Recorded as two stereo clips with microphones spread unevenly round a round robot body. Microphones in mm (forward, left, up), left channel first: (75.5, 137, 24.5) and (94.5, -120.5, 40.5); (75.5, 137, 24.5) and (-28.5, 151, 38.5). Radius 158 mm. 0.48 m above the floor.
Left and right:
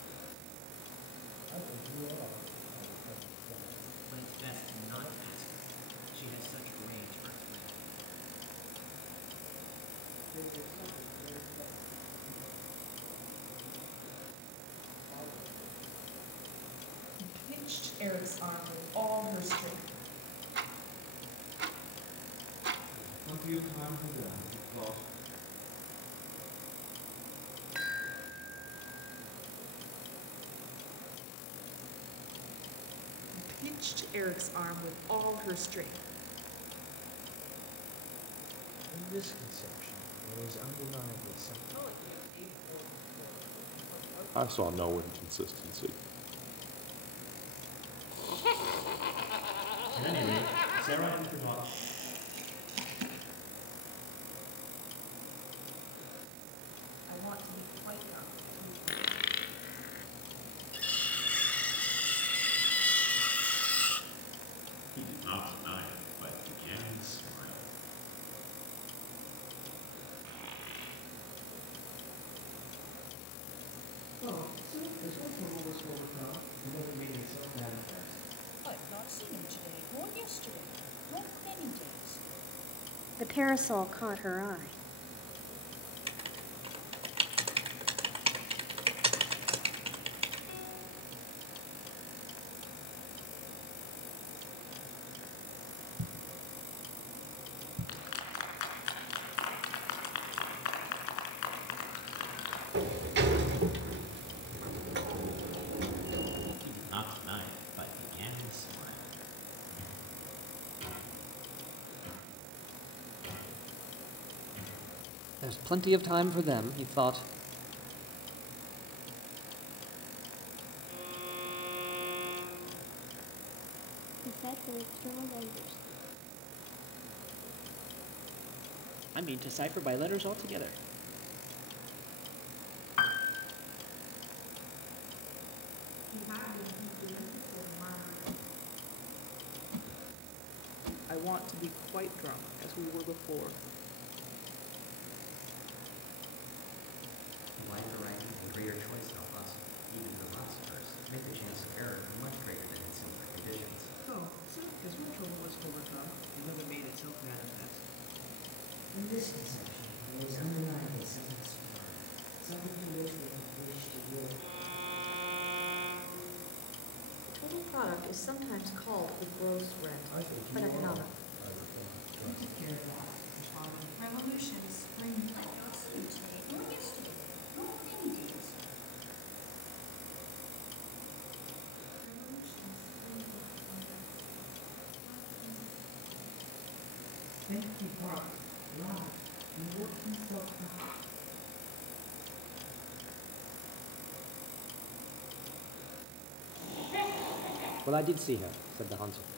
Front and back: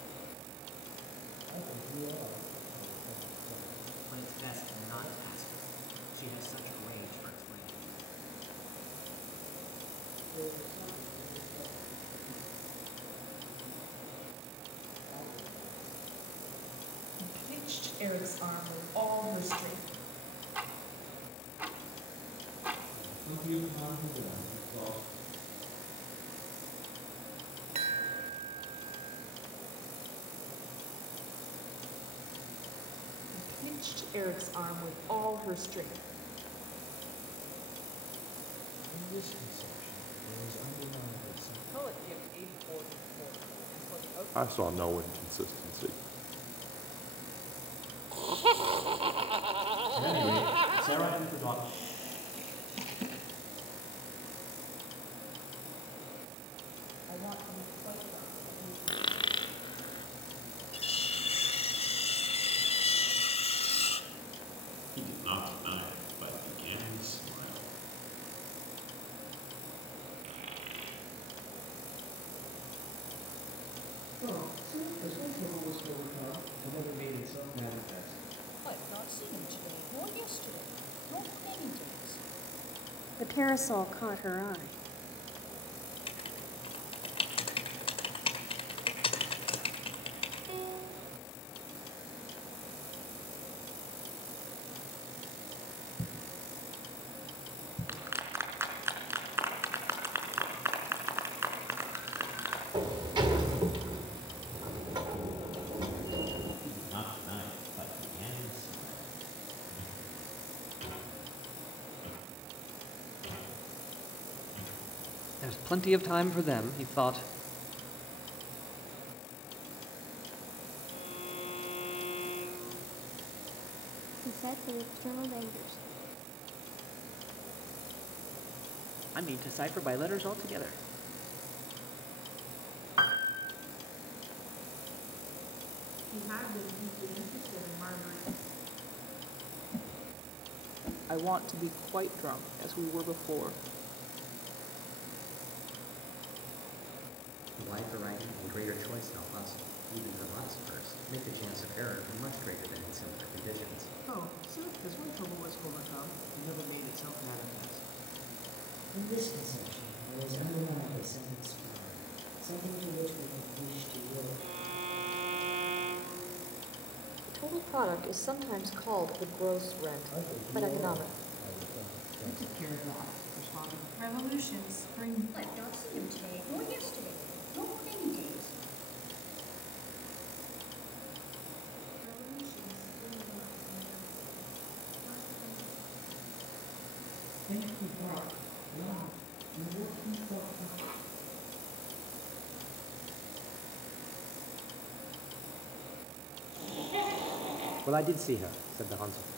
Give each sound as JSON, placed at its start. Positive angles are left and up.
{"t": 1.5, "sound": "a man speaking", "azimuth_deg": -155, "distance_m": 2.5}
{"t": 4.1, "sound": "a man speaking", "azimuth_deg": 55, "distance_m": 5.5}
{"t": 10.3, "sound": "a man speaking", "azimuth_deg": 160, "distance_m": 8.0}
{"t": 17.2, "sound": "a woman speaking", "azimuth_deg": -155, "distance_m": 3.0}
{"t": 19.5, "sound": "ticking", "azimuth_deg": -110, "distance_m": 1.0}
{"t": 22.9, "sound": "a man speaking", "azimuth_deg": -145, "distance_m": 8.0}
{"t": 27.8, "sound": "a chime", "azimuth_deg": -175, "distance_m": 1.4}
{"t": 33.3, "sound": "a woman speaking", "azimuth_deg": -130, "distance_m": 1.3}
{"t": 38.9, "sound": "a man speaking", "azimuth_deg": 5, "distance_m": 1.8}
{"t": 41.7, "sound": "a woman speaking", "azimuth_deg": 70, "distance_m": 2.0}
{"t": 44.4, "sound": "a man speaking", "azimuth_deg": -125, "distance_m": 0.7}
{"t": 48.1, "sound": "laughter", "azimuth_deg": 140, "distance_m": 1.4}
{"t": 50.0, "sound": "a man speaking", "azimuth_deg": 50, "distance_m": 5.0}
{"t": 51.6, "sound": "a squeak", "azimuth_deg": -125, "distance_m": 3.5}
{"t": 57.1, "sound": "a woman speaking", "azimuth_deg": -125, "distance_m": 3.0}
{"t": 58.9, "sound": "a dropped coin", "azimuth_deg": 40, "distance_m": 1.5}
{"t": 60.7, "sound": "cutlery clinking", "azimuth_deg": 10, "distance_m": 1.3}
{"t": 65.0, "sound": "a man speaking", "azimuth_deg": 150, "distance_m": 6.5}
{"t": 70.2, "sound": "a dropped coin", "azimuth_deg": 180, "distance_m": 4.5}
{"t": 74.2, "sound": "a man speaking", "azimuth_deg": 175, "distance_m": 9.5}
{"t": 78.7, "sound": "a woman speaking", "azimuth_deg": 25, "distance_m": 2.5}
{"t": 83.2, "sound": "a woman speaking", "azimuth_deg": 5, "distance_m": 1.1}
{"t": 86.1, "sound": "writing", "azimuth_deg": -15, "distance_m": 1.7}
{"t": 90.5, "sound": "a piano", "azimuth_deg": 135, "distance_m": 1.2}
{"t": 96.0, "sound": "a thud", "azimuth_deg": -70, "distance_m": 1.1}
{"t": 97.9, "sound": "a clap", "azimuth_deg": 105, "distance_m": 4.5}
{"t": 102.7, "sound": "a sliding door", "azimuth_deg": -130, "distance_m": 1.3}
{"t": 106.6, "sound": "a man speaking", "azimuth_deg": -105, "distance_m": 2.5}
{"t": 109.7, "sound": "a cupboard door", "azimuth_deg": -160, "distance_m": 7.5}
{"t": 115.4, "sound": "a man speaking", "azimuth_deg": -35, "distance_m": 0.8}
{"t": 120.9, "sound": "a violin", "azimuth_deg": -25, "distance_m": 2.5}
{"t": 124.2, "sound": "a woman speaking", "azimuth_deg": 135, "distance_m": 0.7}
{"t": 129.2, "sound": "a man speaking", "azimuth_deg": -120, "distance_m": 0.8}
{"t": 133.0, "sound": "a piano", "azimuth_deg": 120, "distance_m": 2.0}
{"t": 136.1, "sound": "a woman speaking", "azimuth_deg": 95, "distance_m": 5.5}
{"t": 138.3, "sound": "a whoosh", "azimuth_deg": -95, "distance_m": 1.0}
{"t": 141.1, "sound": "a woman speaking", "azimuth_deg": 130, "distance_m": 0.9}
{"t": 147.6, "sound": "a man speaking", "azimuth_deg": 120, "distance_m": 5.5}
{"t": 154.1, "sound": "a man speaking", "azimuth_deg": 45, "distance_m": 4.5}
{"t": 158.9, "sound": "a man speaking", "azimuth_deg": 155, "distance_m": 6.5}
{"t": 164.4, "sound": "a violin", "azimuth_deg": -155, "distance_m": 1.5}
{"t": 167.3, "sound": "a woman speaking", "azimuth_deg": 125, "distance_m": 2.0}
{"t": 170.1, "sound": "a man speaking", "azimuth_deg": -90, "distance_m": 2.0}
{"t": 172.2, "sound": "a woman speaking", "azimuth_deg": 90, "distance_m": 4.0}
{"t": 174.0, "sound": "a woman speaking", "azimuth_deg": 105, "distance_m": 4.0}
{"t": 175.3, "sound": "a woman speaking", "azimuth_deg": 75, "distance_m": 10.0}
{"t": 182.0, "sound": "a woman speaking", "azimuth_deg": 120, "distance_m": 9.0}
{"t": 187.5, "sound": "a man speaking", "azimuth_deg": -150, "distance_m": 9.0}
{"t": 190.8, "sound": "tapping", "azimuth_deg": -170, "distance_m": 8.0}
{"t": 196.5, "sound": "laughter", "azimuth_deg": 155, "distance_m": 9.5}
{"t": 197.9, "sound": "a man speaking", "azimuth_deg": -140, "distance_m": 0.9}